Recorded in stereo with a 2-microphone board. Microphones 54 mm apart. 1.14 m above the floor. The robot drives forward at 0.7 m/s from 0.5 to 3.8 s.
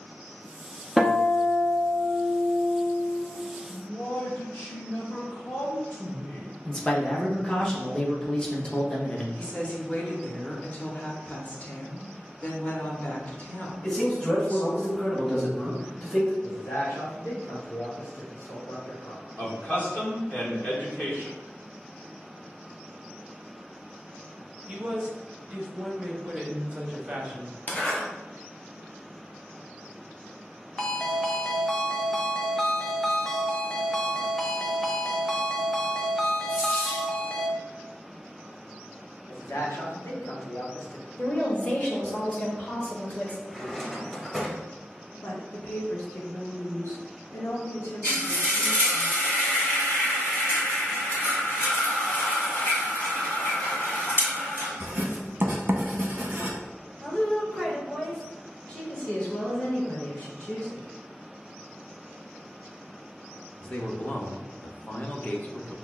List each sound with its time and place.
1.0 s a guitar: 5° right (ahead or behind), 0.6 m
3.7 s a man speaking: 45° left (ahead or behind), 0.7 m; by 7.7 s 50° left (ahead or behind), 0.6 m
6.7 s a man speaking: 15° left (ahead or behind), 0.6 m
9.3 s a woman speaking: 30° left (ahead or behind), 0.7 m
13.8 s a man speaking: 15° left (ahead or behind), 1.0 m
16.4 s a man speaking: 60° left (ahead or behind), 1.3 m
19.4 s a man speaking: 35° left (ahead or behind), 1.2 m
24.7 s a man speaking: 20° right (ahead or behind), 0.7 m
27.7 s a zipper: 30° left (ahead or behind), 0.6 m
30.8 s a ringtone: 5° left (ahead or behind), 0.5 m
36.5 s a dropped coin: 20° right (ahead or behind), 2.0 m
39.3 s a man speaking: 55° left (ahead or behind), 0.8 m
41.2 s a woman speaking: 30° left (ahead or behind), 0.9 m
43.5 s a drawer: 10° left (ahead or behind), 0.7 m
45.2 s a woman speaking: 50° left (ahead or behind), 0.6 m
48.0 s frying: 45° left (ahead or behind), 1.6 m
54.8 s writing: 40° right (ahead or behind), 0.6 m
57.0 s a woman speaking: 10° left (ahead or behind), 1.4 m
58.7 s a woman speaking: 30° left (ahead or behind), 0.8 m
63.6 s a man speaking: 30° left (ahead or behind), 0.6 m